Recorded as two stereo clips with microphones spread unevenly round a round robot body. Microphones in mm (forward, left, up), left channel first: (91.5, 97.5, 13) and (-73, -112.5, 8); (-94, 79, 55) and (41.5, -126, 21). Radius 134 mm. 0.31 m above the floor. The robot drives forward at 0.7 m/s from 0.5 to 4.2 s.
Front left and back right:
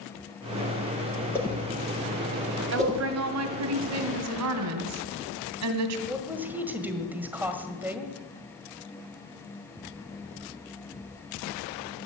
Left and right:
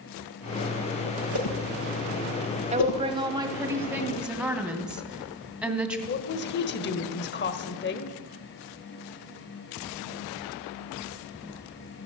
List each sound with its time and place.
1.4 s a whoosh: 135° left, 4 m; by 3.0 s 145° left, 5 m
2.7 s a woman speaking: 110° right, 1.7 m; by 6.0 s 140° right, 2 m
6.1 s a woman speaking: 150° left, 1.6 m